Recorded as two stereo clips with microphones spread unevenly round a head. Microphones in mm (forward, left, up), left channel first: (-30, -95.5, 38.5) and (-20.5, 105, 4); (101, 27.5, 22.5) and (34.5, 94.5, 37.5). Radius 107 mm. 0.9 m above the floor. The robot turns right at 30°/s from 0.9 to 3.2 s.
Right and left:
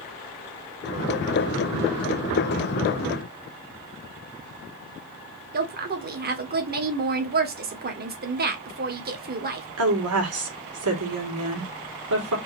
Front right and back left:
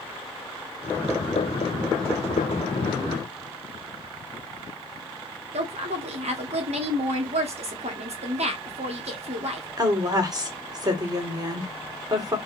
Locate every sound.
5.5 s a woman speaking: 130° left, 1.8 m
9.8 s a woman speaking: 85° left, 2.5 m